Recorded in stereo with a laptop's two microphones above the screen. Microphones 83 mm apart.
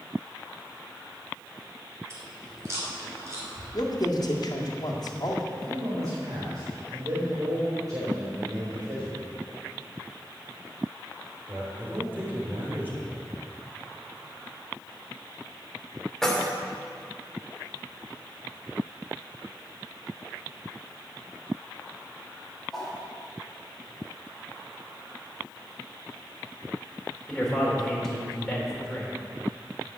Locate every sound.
2.1 s chewing: 40° right (ahead or behind), 3 m
3.7 s a man speaking: 55° left (ahead or behind), 2.0 m
5.5 s a man speaking: 50° right (ahead or behind), 4 m
11.5 s a man speaking: 20° right (ahead or behind), 3.5 m
16.2 s keys jangling: 5° left (ahead or behind), 2 m
22.7 s a whoosh: 5° left (ahead or behind), 2 m
27.3 s a man speaking: 10° left (ahead or behind), 4 m